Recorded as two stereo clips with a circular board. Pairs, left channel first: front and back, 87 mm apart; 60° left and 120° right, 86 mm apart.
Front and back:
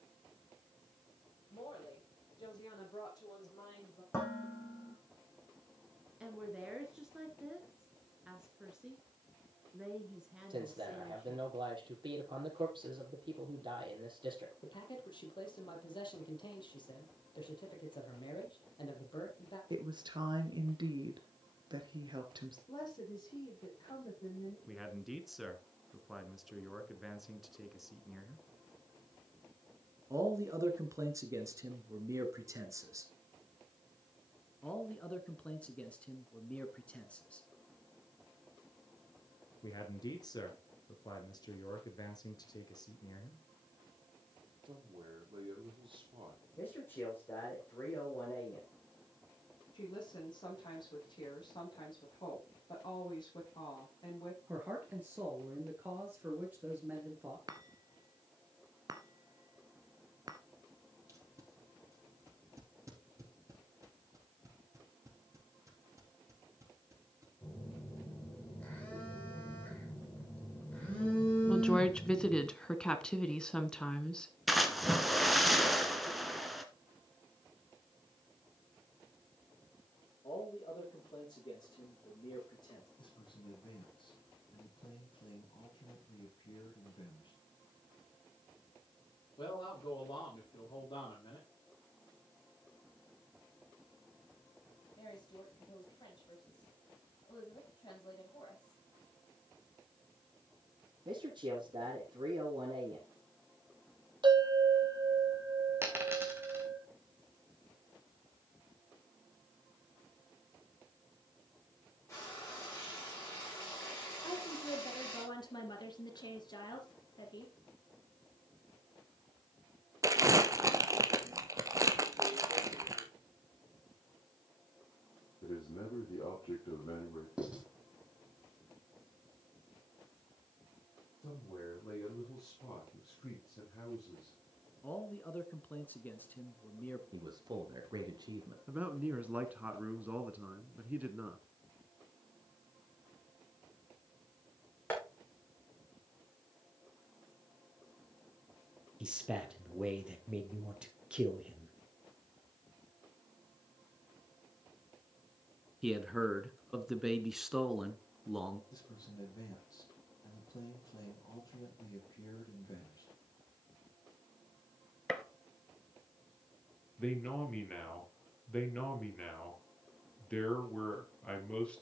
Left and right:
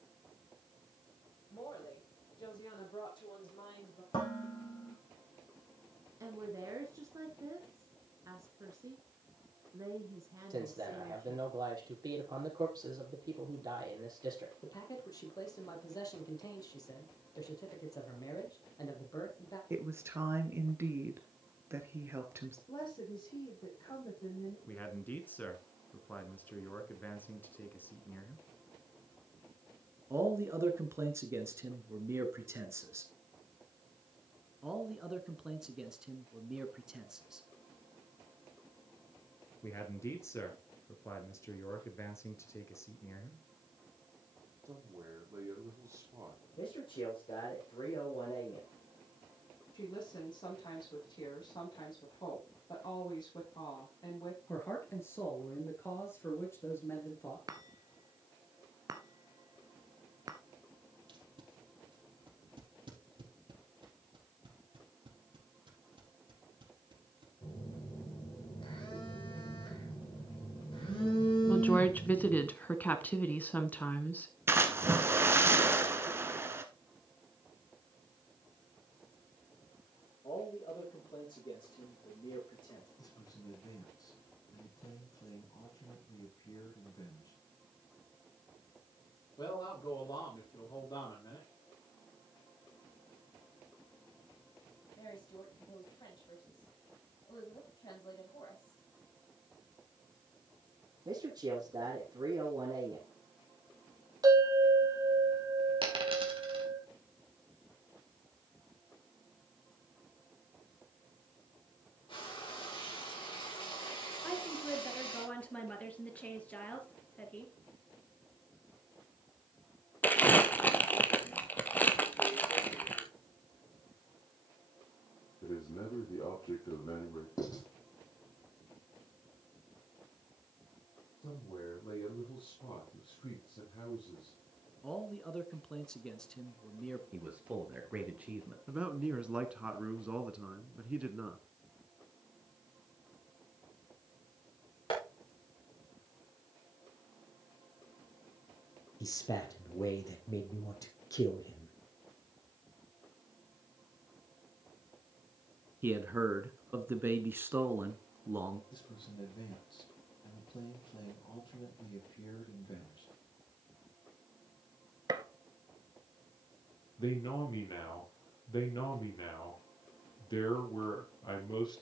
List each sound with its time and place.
1.5 s a woman speaking: 20° left, 6.5 m; by 4.0 s 50° left, 6.5 m
4.1 s dishes clattering: 60° left, 5 m
6.2 s a woman speaking: 105° right, 1.5 m
10.5 s a man speaking: 160° right, 4.5 m
14.6 s a man speaking: 20° left, 3.5 m
19.7 s a woman speaking: 175° right, 1.9 m
22.7 s a woman speaking: 35° left, 6 m
24.7 s a man speaking: 95° left, 1.4 m
30.1 s a man speaking: 155° right, 1.7 m
34.6 s a man speaking: 50° right, 1.1 m
39.6 s a man speaking: 15° left, 2.5 m
44.6 s a man speaking: 175° right, 4.5 m
46.6 s a man speaking: 65° left, 7 m
49.7 s a woman speaking: 30° left, 6.5 m
54.5 s a man speaking: 115° left, 2 m
57.5 s a chime: 150° right, 1.3 m
61.1 s tape being pulled: 130° right, 4.5 m
67.4 s a phone buzzing: 70° left, 6 m
71.5 s a woman speaking: 60° left, 1.2 m
74.5 s a splash: 90° right, 1.5 m
80.2 s a man speaking: 35° left, 7 m
83.0 s a man speaking: 20° left, 7 m
89.4 s a man speaking: 25° left, 6 m
95.0 s a woman speaking: 40° left, 7.5 m
101.0 s a man speaking: 160° right, 4.5 m
104.2 s a bell: 160° right, 2.5 m
105.8 s a dropped coin: 115° right, 1.9 m
112.1 s frying: 55° left, 7 m
114.2 s a woman speaking: 10° right, 3 m
120.0 s crumpling: 130° left, 0.9 m
125.4 s a man speaking: 25° left, 6 m
127.4 s writing: 100° left, 4 m
131.2 s a man speaking: 50° left, 6 m
134.8 s a man speaking: 5° right, 1.1 m
137.1 s a man speaking: 170° left, 2 m
138.7 s a man speaking: 165° right, 1.1 m
144.9 s tapping: 65° left, 7 m
149.0 s a man speaking: 100° left, 2.5 m
155.8 s a man speaking: 100° right, 1.2 m
158.7 s a man speaking: 40° left, 5 m
165.1 s a gunshot: 85° right, 0.8 m
167.0 s a man speaking: 75° left, 3 m